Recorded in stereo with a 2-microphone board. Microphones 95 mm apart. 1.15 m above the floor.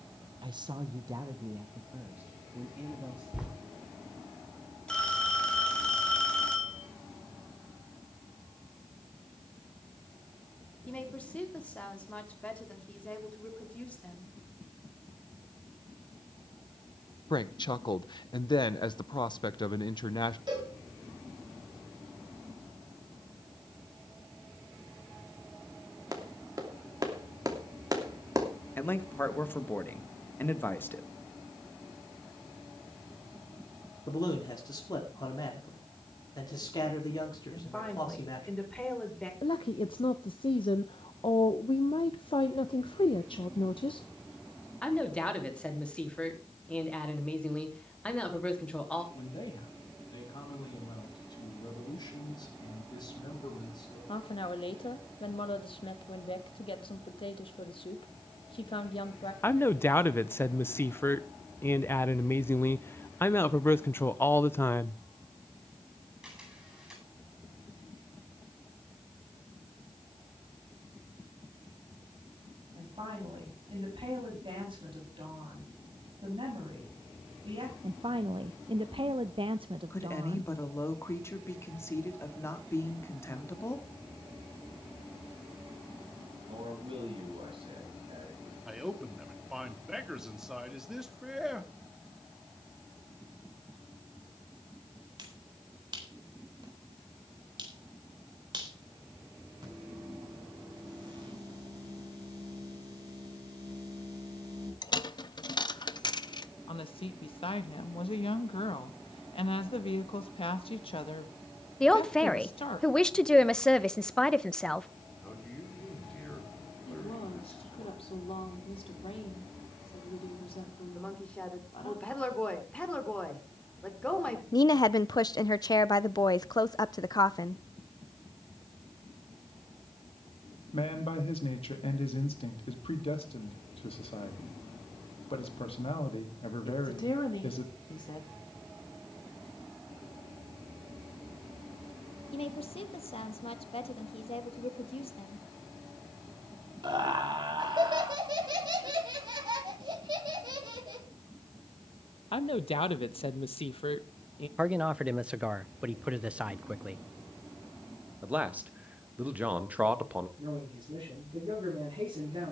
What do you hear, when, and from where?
0.4 s a woman speaking: 55° right (ahead or behind), 0.8 m; by 3.2 s 15° right (ahead or behind), 2.5 m
3.3 s writing: 15° right (ahead or behind), 3 m
4.9 s a phone ringing: 10° left (ahead or behind), 3.5 m
10.9 s a woman speaking: 15° left (ahead or behind), 3.5 m
17.3 s a woman speaking: 50° left (ahead or behind), 0.7 m
20.5 s a cowbell: 50° right (ahead or behind), 5.5 m
26.1 s a clap: 40° right (ahead or behind), 2.5 m
28.8 s a man speaking: 25° left (ahead or behind), 1.2 m
34.1 s a man speaking: 45° left (ahead or behind), 3 m
37.5 s a woman speaking: 5° left (ahead or behind), 4.5 m
39.4 s a woman speaking: 65° left (ahead or behind), 0.8 m
44.8 s a man speaking: 10° left (ahead or behind), 3 m
49.1 s a man speaking: 50° left (ahead or behind), 6 m
54.1 s a woman speaking: 65° left (ahead or behind), 2 m
59.4 s a man speaking: 25° left (ahead or behind), 0.7 m
66.2 s a camera shutter: 10° right (ahead or behind), 9.5 m
72.8 s a woman speaking: 60° right (ahead or behind), 8.5 m
77.8 s a woman speaking: 65° right (ahead or behind), 0.6 m
79.9 s a woman speaking: 25° left (ahead or behind), 2 m
86.5 s a man speaking: 70° right (ahead or behind), 6.5 m
88.7 s a man speaking: 5° right (ahead or behind), 1.8 m
95.2 s a finger snap: 55° right (ahead or behind), 4 m
99.6 s a microwave: 50° right (ahead or behind), 9.5 m
104.8 s a dropped coin: 50° left (ahead or behind), 0.6 m
106.7 s a woman speaking: 70° left (ahead or behind), 1.5 m
111.8 s a man speaking: 5° left (ahead or behind), 0.8 m
115.2 s a man speaking: 10° left (ahead or behind), 3.5 m
116.9 s a woman speaking: 80° left, 4 m
121.0 s a woman speaking: 15° left (ahead or behind), 3 m
124.5 s a woman speaking: 45° left (ahead or behind), 0.6 m
130.7 s a man speaking: 75° left (ahead or behind), 2.5 m
136.7 s a woman speaking: 55° left (ahead or behind), 2 m
142.3 s a woman speaking: 85° left, 1.5 m
146.8 s laughter: 50° right (ahead or behind), 3 m
152.3 s a man speaking: 75° left (ahead or behind), 0.8 m
154.6 s a man speaking: 15° right (ahead or behind), 0.6 m
158.2 s a man speaking: 15° right (ahead or behind), 1.1 m
160.4 s a man speaking: 55° right (ahead or behind), 10 m